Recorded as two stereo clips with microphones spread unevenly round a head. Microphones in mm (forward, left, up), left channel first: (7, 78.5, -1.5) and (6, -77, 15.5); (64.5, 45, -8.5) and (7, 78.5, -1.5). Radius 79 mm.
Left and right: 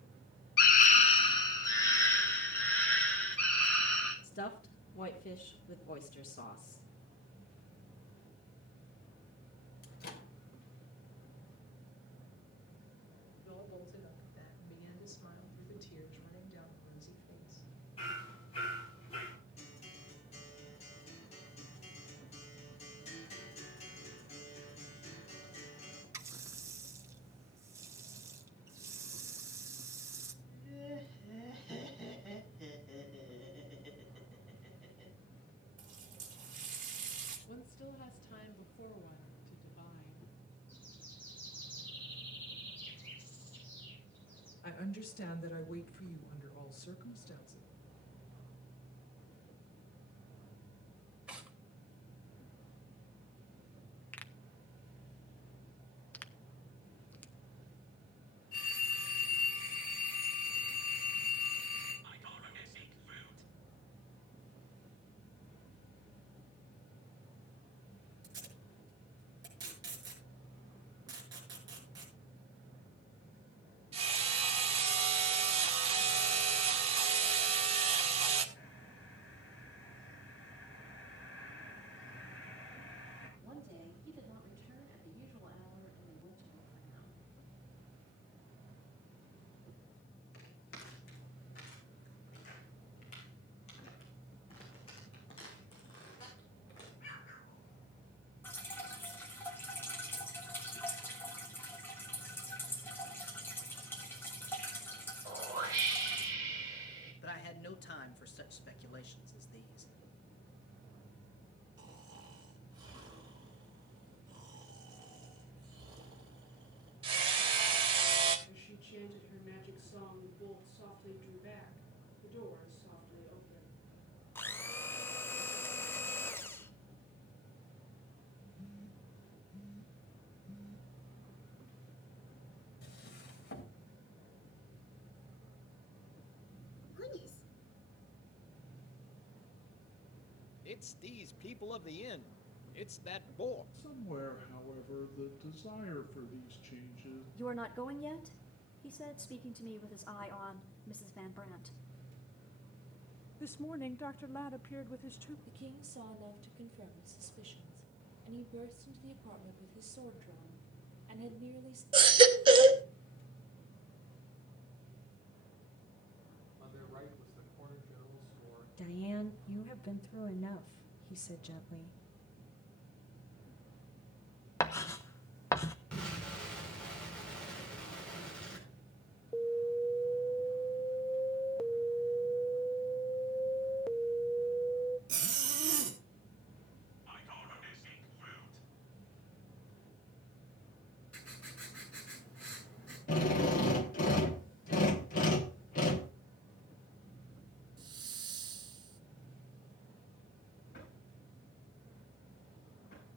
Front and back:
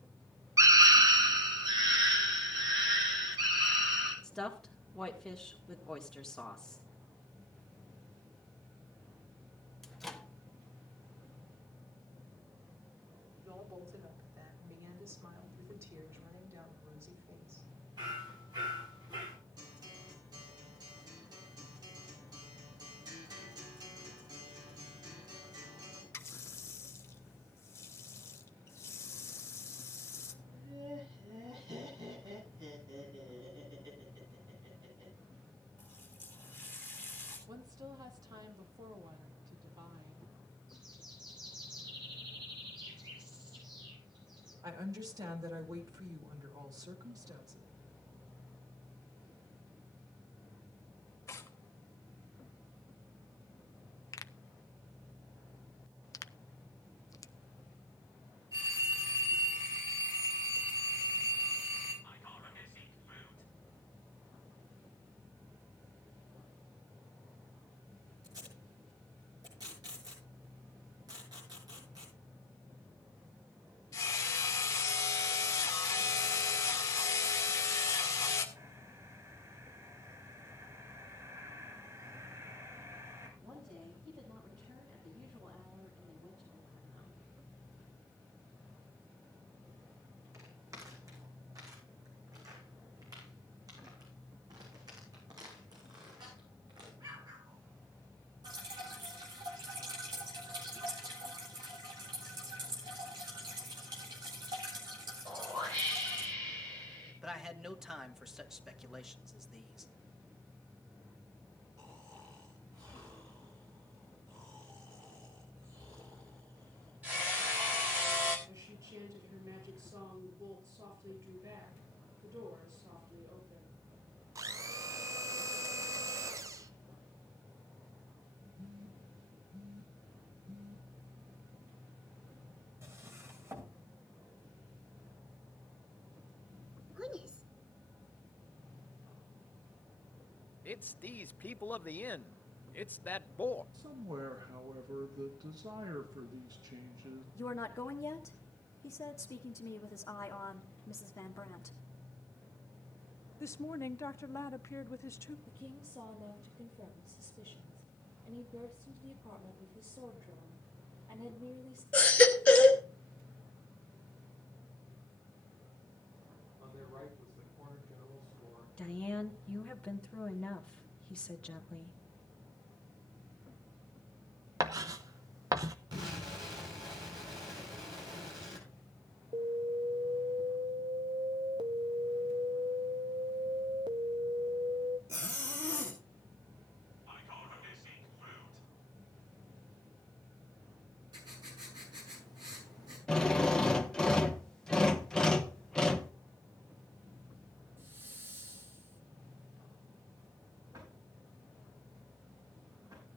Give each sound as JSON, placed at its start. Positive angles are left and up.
{"t": 0.6, "sound": "a scream", "azimuth_deg": 120, "distance_m": 1.0}
{"t": 4.2, "sound": "a woman speaking", "azimuth_deg": 55, "distance_m": 1.9}
{"t": 9.8, "sound": "a microwave", "azimuth_deg": 60, "distance_m": 1.7}
{"t": 13.4, "sound": "a woman speaking", "azimuth_deg": 105, "distance_m": 4.5}
{"t": 18.0, "sound": "hammering", "azimuth_deg": 145, "distance_m": 9.5}
{"t": 19.6, "sound": "a guitar", "azimuth_deg": 140, "distance_m": 4.5}
{"t": 26.1, "sound": "a running tap", "azimuth_deg": -45, "distance_m": 0.8}
{"t": 30.4, "sound": "laughter", "azimuth_deg": 180, "distance_m": 8.0}
{"t": 35.8, "sound": "a running tap", "azimuth_deg": -135, "distance_m": 3.5}
{"t": 37.5, "sound": "a woman speaking", "azimuth_deg": 130, "distance_m": 2.5}
{"t": 40.7, "sound": "a bird", "azimuth_deg": 170, "distance_m": 8.0}
{"t": 44.6, "sound": "a woman speaking", "azimuth_deg": 125, "distance_m": 3.0}
{"t": 51.3, "sound": "tearing paper", "azimuth_deg": -20, "distance_m": 1.5}
{"t": 54.1, "sound": "a pop", "azimuth_deg": 10, "distance_m": 0.6}
{"t": 58.5, "sound": "a phone ringing", "azimuth_deg": 125, "distance_m": 7.5}
{"t": 62.0, "sound": "whispering", "azimuth_deg": -110, "distance_m": 2.0}
{"t": 68.2, "sound": "tape being pulled", "azimuth_deg": -155, "distance_m": 6.5}
{"t": 73.9, "sound": "hammering", "azimuth_deg": -60, "distance_m": 1.5}
{"t": 78.5, "sound": "a bird", "azimuth_deg": 105, "distance_m": 6.5}
{"t": 83.4, "sound": "a woman speaking", "azimuth_deg": -165, "distance_m": 7.5}
{"t": 90.3, "sound": "footsteps", "azimuth_deg": 120, "distance_m": 5.0}
{"t": 97.0, "sound": "an explosion", "azimuth_deg": 135, "distance_m": 5.5}
{"t": 98.4, "sound": "dripping", "azimuth_deg": 170, "distance_m": 3.0}
{"t": 105.2, "sound": "a whoosh", "azimuth_deg": -160, "distance_m": 4.5}
{"t": 107.2, "sound": "a man speaking", "azimuth_deg": 70, "distance_m": 1.9}
{"t": 111.8, "sound": "snoring", "azimuth_deg": -155, "distance_m": 4.5}
{"t": 117.0, "sound": "hammering", "azimuth_deg": -140, "distance_m": 1.7}
{"t": 118.5, "sound": "a woman speaking", "azimuth_deg": 115, "distance_m": 8.5}
{"t": 124.3, "sound": "a blender", "azimuth_deg": 170, "distance_m": 0.6}
{"t": 128.6, "sound": "a phone buzzing", "azimuth_deg": 155, "distance_m": 8.5}
{"t": 132.8, "sound": "a drawer", "azimuth_deg": 115, "distance_m": 2.5}
{"t": 136.9, "sound": "a woman speaking", "azimuth_deg": 70, "distance_m": 1.4}
{"t": 140.7, "sound": "a man speaking", "azimuth_deg": 35, "distance_m": 0.5}
{"t": 143.7, "sound": "a man speaking", "azimuth_deg": 140, "distance_m": 1.4}
{"t": 147.3, "sound": "a woman speaking", "azimuth_deg": 10, "distance_m": 1.3}
{"t": 153.4, "sound": "a woman speaking", "azimuth_deg": 15, "distance_m": 0.9}
{"t": 155.5, "sound": "a woman speaking", "azimuth_deg": -140, "distance_m": 3.0}
{"t": 161.9, "sound": "a baby crying", "azimuth_deg": -95, "distance_m": 1.0}
{"t": 166.6, "sound": "a man speaking", "azimuth_deg": -155, "distance_m": 5.0}
{"t": 168.8, "sound": "a woman speaking", "azimuth_deg": 45, "distance_m": 1.5}
{"t": 174.6, "sound": "writing", "azimuth_deg": 165, "distance_m": 0.7}
{"t": 175.9, "sound": "an explosion", "azimuth_deg": 175, "distance_m": 5.5}
{"t": 179.3, "sound": "an alarm", "azimuth_deg": 175, "distance_m": 0.6}
{"t": 185.1, "sound": "a zipper", "azimuth_deg": -135, "distance_m": 3.0}
{"t": 187.1, "sound": "whispering", "azimuth_deg": 175, "distance_m": 7.0}
{"t": 191.1, "sound": "writing", "azimuth_deg": 175, "distance_m": 8.0}
{"t": 193.1, "sound": "a drill", "azimuth_deg": 50, "distance_m": 1.7}
{"t": 197.8, "sound": "a hiss", "azimuth_deg": -150, "distance_m": 0.7}
{"t": 200.7, "sound": "a drawer", "azimuth_deg": 130, "distance_m": 8.0}